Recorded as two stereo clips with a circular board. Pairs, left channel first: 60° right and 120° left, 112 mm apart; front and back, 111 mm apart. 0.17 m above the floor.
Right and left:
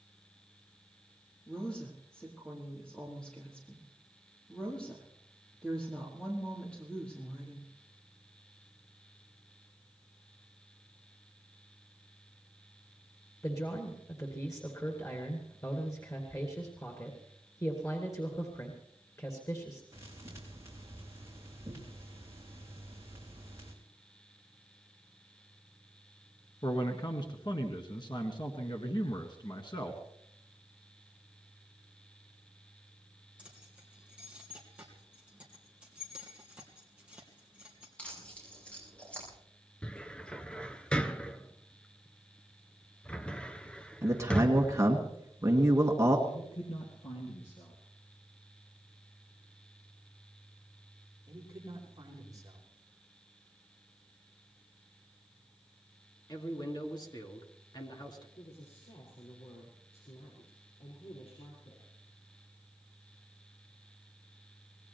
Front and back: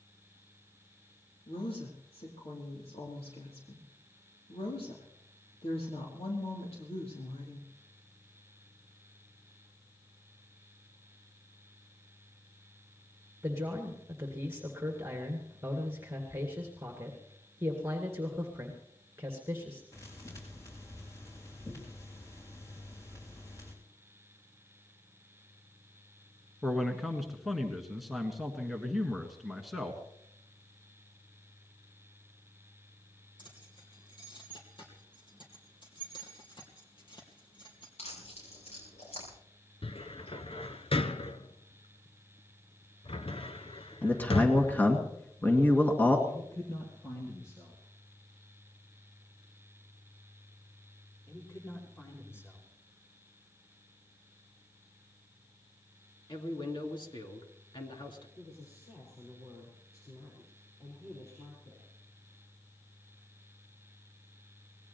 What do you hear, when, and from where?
1.5 s a woman speaking: 20° left, 4.5 m
13.4 s a man speaking: 115° right, 2.5 m
19.9 s a thud: 60° left, 5.5 m
26.6 s a man speaking: 90° right, 1.6 m
33.4 s keys jangling: 40° left, 3.5 m
38.0 s tearing paper: 20° left, 7.5 m
39.8 s a cupboard door: 20° left, 0.9 m
44.0 s a man speaking: 70° left, 2.0 m
46.3 s a man speaking: 60° right, 3.5 m
51.3 s a man speaking: 65° left, 8 m
56.3 s a man speaking: 25° right, 2.5 m
58.4 s a woman speaking: 55° right, 5.5 m